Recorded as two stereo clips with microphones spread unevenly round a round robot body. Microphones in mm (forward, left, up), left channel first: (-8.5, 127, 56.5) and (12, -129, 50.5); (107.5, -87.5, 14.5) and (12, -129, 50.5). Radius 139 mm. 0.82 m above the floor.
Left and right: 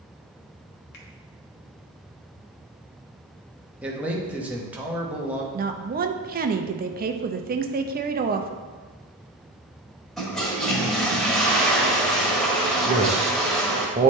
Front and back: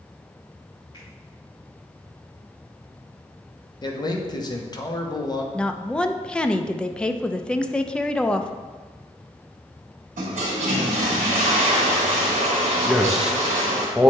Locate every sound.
0.9 s a finger snap: 85° left, 1.3 m
3.8 s a man speaking: straight ahead, 1.2 m
5.5 s a woman speaking: 40° right, 0.6 m
10.2 s a toilet flushing: 175° right, 1.2 m
12.9 s a man speaking: 40° right, 1.0 m